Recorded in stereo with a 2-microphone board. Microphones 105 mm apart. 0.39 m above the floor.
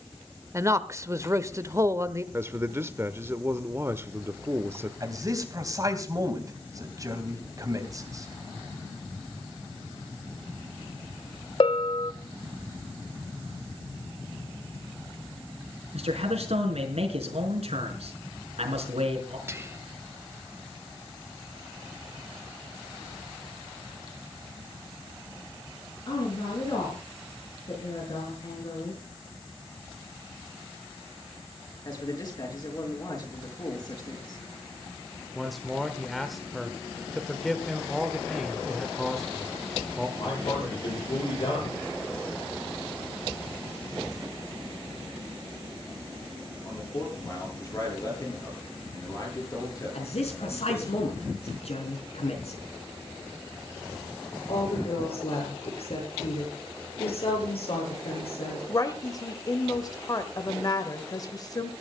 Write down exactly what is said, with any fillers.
An ox was roasted whole on the... As for the dispatches, it wasn't wise for them to fool with such... At this precise moment, the journey commences. Mister Heatherstone may make his own terms. I must waive all... Oh, not at all, said Aragorn angrily. As for the dispatches, it wasn't wise for them to fool with such things. Once more he asked her to forgive him all the pain he had caused her. All my part has been fully done. On the fourth mile, his rider left him up and arrived at the hotel. At this precise moment, the journey commenced. All the girls left except Peter, who seldom saw the princess. Right into the inmost heart of a matter does her simple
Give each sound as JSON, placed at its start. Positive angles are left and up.
{"t": 0.5, "sound": "a man speaking", "side_deg": -30, "distance_m": 1.1}
{"t": 2.3, "sound": "a man speaking", "side_deg": -25, "distance_m": 0.9}
{"t": 5.0, "sound": "a man speaking", "side_deg": -30, "distance_m": 3.0}
{"t": 11.6, "sound": "a bell", "side_deg": 50, "distance_m": 0.9}
{"t": 15.9, "sound": "a man speaking", "side_deg": -80, "distance_m": 5.0}
{"t": 19.5, "sound": "whispering", "side_deg": -25, "distance_m": 2.5}
{"t": 26.1, "sound": "a woman speaking", "side_deg": 50, "distance_m": 5.0}
{"t": 31.9, "sound": "a man speaking", "side_deg": 45, "distance_m": 6.0}
{"t": 35.4, "sound": "a man speaking", "side_deg": 0, "distance_m": 1.3}
{"t": 40.2, "sound": "a man speaking", "side_deg": 50, "distance_m": 9.0}
{"t": 46.6, "sound": "a man speaking", "side_deg": 35, "distance_m": 7.0}
{"t": 49.9, "sound": "a man speaking", "side_deg": 75, "distance_m": 4.5}
{"t": 54.5, "sound": "a woman speaking", "side_deg": 65, "distance_m": 9.0}
{"t": 58.7, "sound": "a woman speaking", "side_deg": 35, "distance_m": 1.6}